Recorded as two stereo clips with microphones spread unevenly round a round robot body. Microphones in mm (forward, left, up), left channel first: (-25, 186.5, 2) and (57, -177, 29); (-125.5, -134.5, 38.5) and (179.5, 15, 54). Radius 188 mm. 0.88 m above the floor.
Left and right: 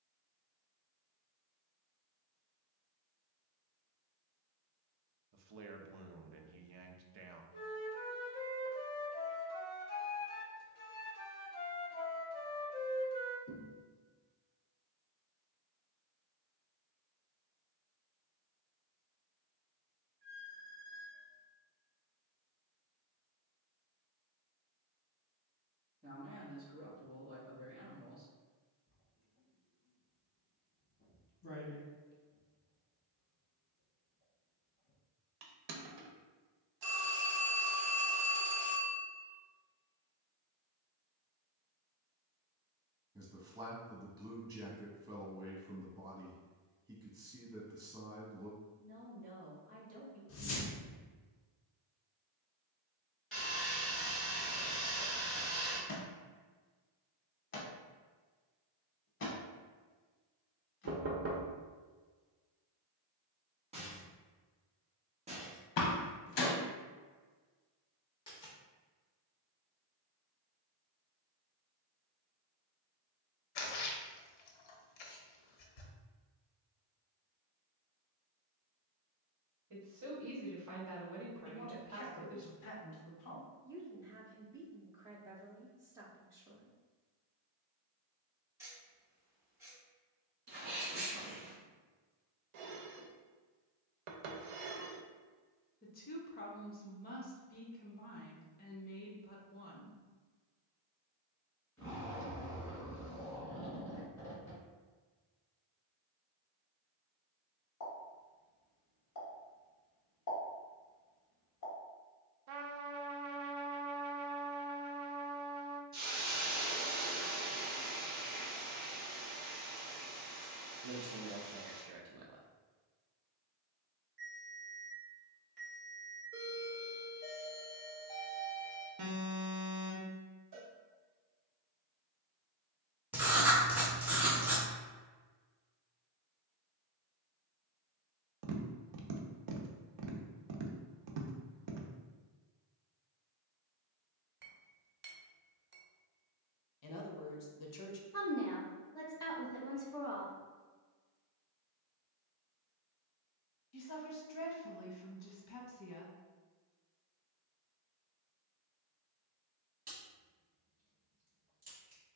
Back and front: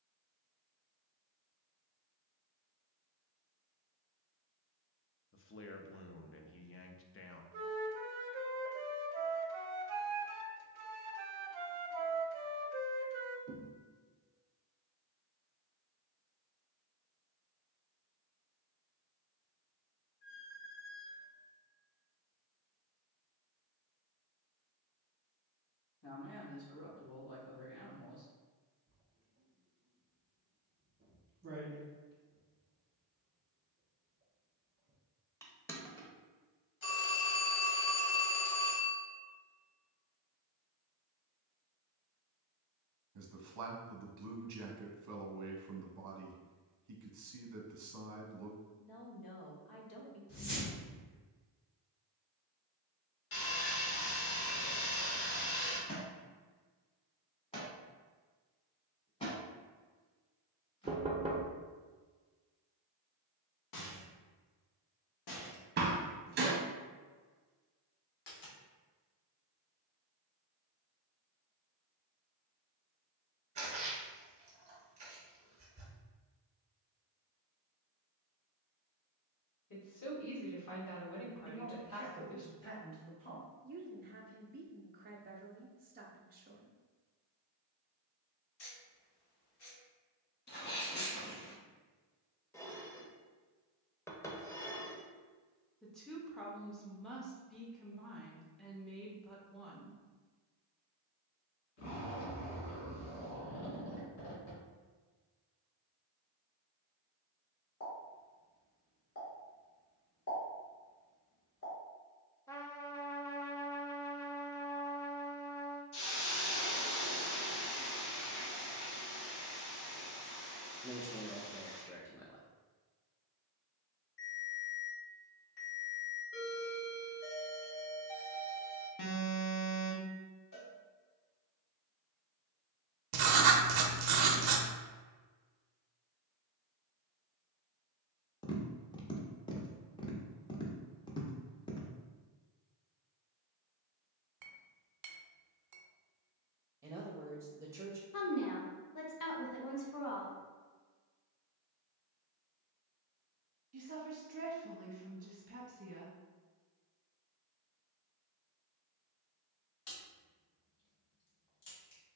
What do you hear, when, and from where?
5.3 s a man speaking: 105° right, 0.6 m
7.5 s a flute: 30° left, 0.7 m
13.5 s a thud: 25° left, 0.8 m
20.2 s a squeak: 120° right, 1.5 m
26.0 s a man speaking: 155° right, 1.6 m
28.9 s writing: 70° left, 1.0 m
35.4 s crushing: 75° right, 0.8 m
36.8 s a phone ringing: 110° right, 1.8 m
43.1 s a man speaking: straight ahead, 0.9 m
48.8 s a woman speaking: 145° right, 1.1 m
50.3 s a whoosh: 150° left, 0.6 m
53.3 s sawing: 170° right, 1.8 m
55.9 s a thud: 140° left, 0.8 m
60.9 s knocking: 40° right, 0.7 m
63.7 s a rattle: 150° right, 1.1 m
65.8 s a door slam: 90° left, 0.8 m
68.3 s a dropped coin: straight behind, 0.9 m
73.5 s a splash: 95° left, 0.7 m
79.7 s a woman speaking: 120° right, 1.7 m
81.5 s a man speaking: 135° left, 0.9 m
83.6 s a woman speaking: 5° left, 0.6 m
88.6 s ticking: 160° right, 1.9 m
90.5 s a sneeze: 100° right, 1.7 m
92.5 s dishes clattering: 70° right, 0.7 m
95.8 s a woman speaking: 125° left, 0.7 m
101.8 s a zipper: 175° right, 1.9 m
107.8 s a pop: 150° left, 1.3 m
112.5 s a trumpet: 75° right, 0.6 m
115.9 s a hiss: 140° right, 1.0 m
120.8 s a man speaking: 75° right, 0.5 m
124.2 s a ringtone: 140° right, 2.0 m
126.3 s a doorbell: straight behind, 0.9 m
129.0 s an alarm: 125° right, 1.0 m
130.5 s a cowbell: 125° right, 1.9 m
133.1 s writing: 10° left, 0.6 m
138.4 s tapping: 75° right, 0.6 m
144.4 s a clink: 15° right, 0.6 m
146.8 s a woman speaking: 110° left, 0.8 m
148.1 s a woman speaking: straight behind, 0.9 m
153.7 s a woman speaking: 90° left, 0.9 m
159.9 s a crack: 140° right, 1.5 m